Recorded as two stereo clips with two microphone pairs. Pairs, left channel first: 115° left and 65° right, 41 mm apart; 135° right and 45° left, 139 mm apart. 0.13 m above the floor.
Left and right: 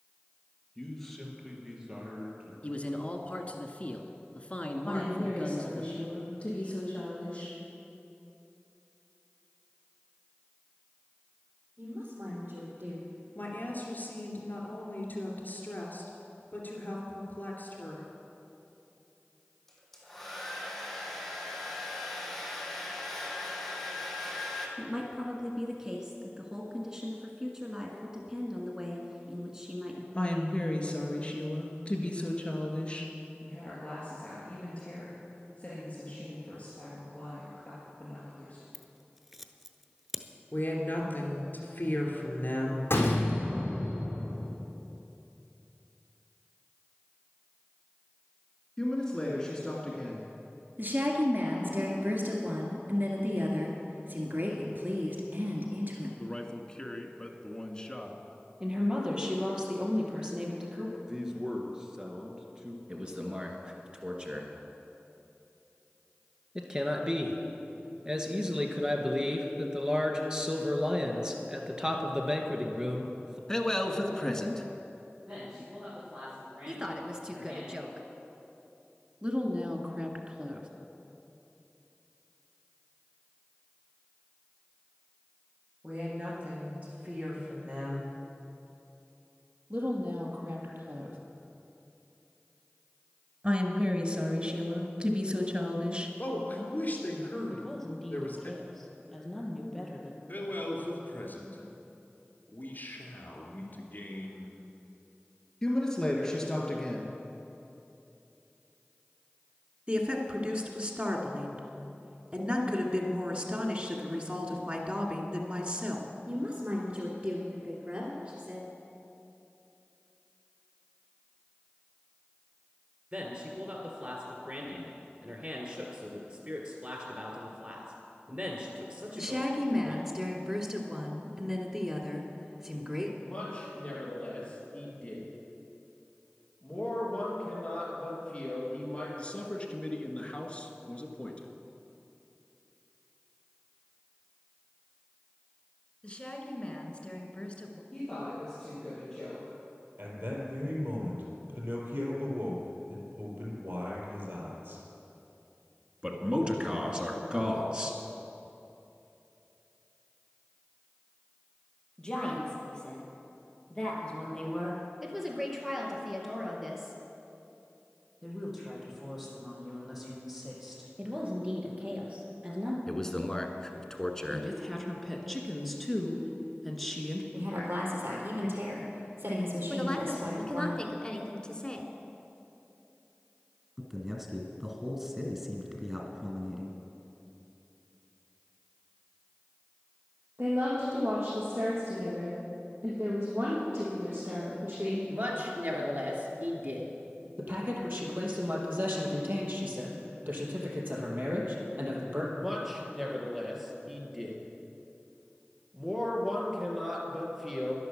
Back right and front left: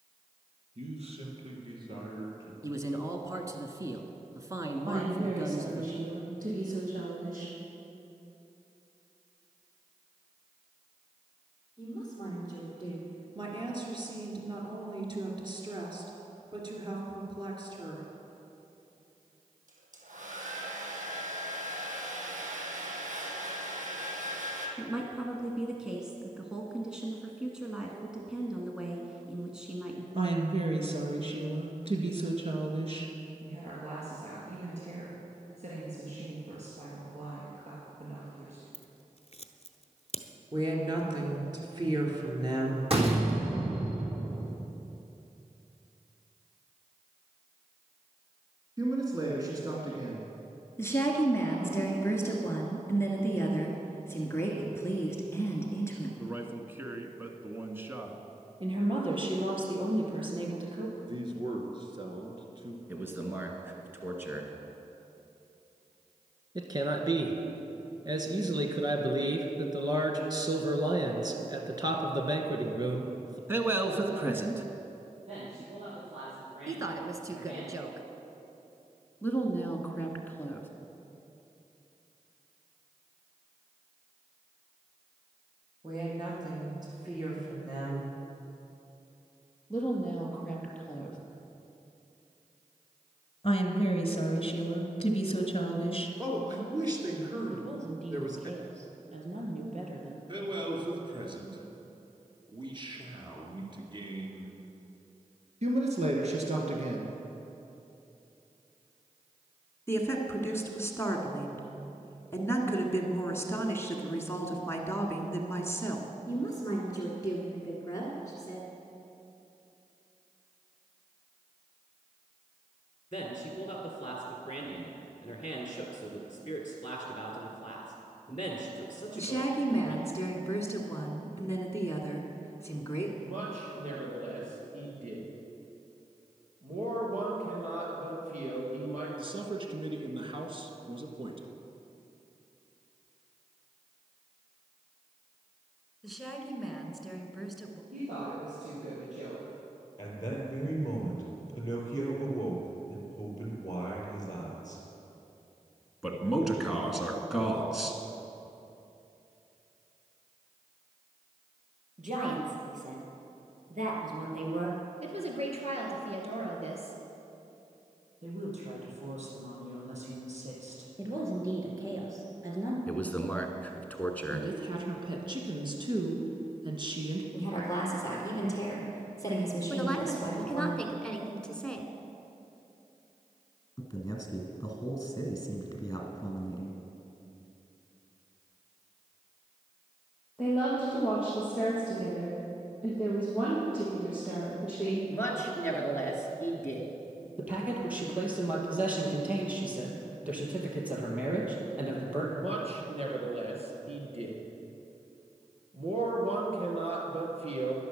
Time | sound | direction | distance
0.8 | a man speaking | 40° left | 2.5 m
2.6 | a man speaking | 95° left | 1.3 m
4.8 | a woman speaking | 50° left | 5 m
11.8 | a woman speaking | 70° right | 3.5 m
13.3 | a woman speaking | 95° left | 2.5 m
19.7 | a hair dryer | 30° left | 2 m
24.8 | a woman speaking | 25° right | 1.4 m
30.1 | a woman speaking | 60° left | 1.9 m
33.4 | a woman speaking | 60° left | 3 m
38.7 | scissors | 150° right | 0.8 m
40.5 | a woman speaking | 95° left | 2.5 m
42.9 | a door slam | 90° left | 3.5 m
48.8 | a man speaking | 60° left | 1.8 m
50.8 | a woman speaking | 65° right | 1.7 m
56.2 | a man speaking | 90° left | 1.1 m
58.6 | a woman speaking | straight ahead | 2.5 m
61.1 | a man speaking | straight ahead | 1.8 m
62.9 | a man speaking | 20° right | 2.0 m
66.5 | a man speaking | 5° right | 1.7 m
73.5 | a man speaking | 70° left | 1.1 m
75.3 | a man speaking | 10° left | 5 m
76.7 | a woman speaking | 10° right | 1.5 m
79.2 | a woman speaking | 75° right | 1.4 m
85.8 | a woman speaking | 15° right | 5.5 m
89.7 | a woman speaking | 50° right | 2.5 m
93.4 | a woman speaking | 115° right | 1.6 m
96.2 | a man speaking | 95° left | 2.5 m
97.5 | a woman speaking | 30° left | 2.5 m
100.3 | a man speaking | 90° left | 2.5 m
105.6 | a man speaking | 40° left | 1.8 m
109.9 | a woman speaking | 80° right | 1.6 m
116.3 | a woman speaking | 90° right | 1.6 m
123.1 | a man speaking | 90° right | 1.7 m
129.2 | a woman speaking | 105° right | 1.4 m
133.2 | a man speaking | 50° left | 3 m
139.2 | a man speaking | 70° left | 1.4 m
146.0 | a woman speaking | 140° left | 1.6 m
147.9 | a woman speaking | 35° left | 4 m
150.0 | a man speaking | 70° right | 4 m
156.0 | a man speaking | 40° right | 1.8 m
162.0 | a woman speaking | 45° left | 3.5 m
165.0 | a woman speaking | 15° left | 2 m
168.2 | a woman speaking | 15° left | 4 m
171.0 | a woman speaking | 15° right | 3 m
172.9 | a man speaking | 165° left | 1.1 m
174.3 | a woman speaking | 25° left | 1.9 m
177.3 | a woman speaking | 70° right | 4 m
179.7 | a woman speaking | 150° left | 1.2 m
183.8 | a man speaking | 140° right | 1.8 m
190.4 | a woman speaking | 35° right | 4 m
195.1 | a man speaking | 65° right | 2.5 m
197.4 | a man speaking | 30° right | 3 m
202.3 | a man speaking | 15° left | 2.5 m